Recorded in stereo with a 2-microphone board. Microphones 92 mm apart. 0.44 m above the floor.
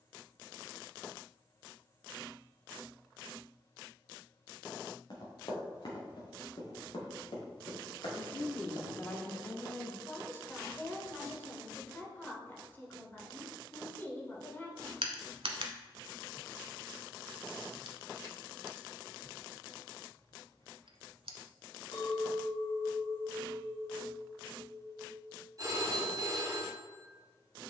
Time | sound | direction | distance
5.1 | running footsteps | 45° left (ahead or behind) | 2.5 m
8.1 | a woman speaking | 20° left (ahead or behind) | 0.9 m
10.1 | a woman speaking | 20° left (ahead or behind) | 1.4 m
15.0 | crushing | 70° right (ahead or behind) | 0.7 m
21.9 | a clink | 55° left (ahead or behind) | 2 m
25.6 | a phone ringing | 40° right (ahead or behind) | 1.5 m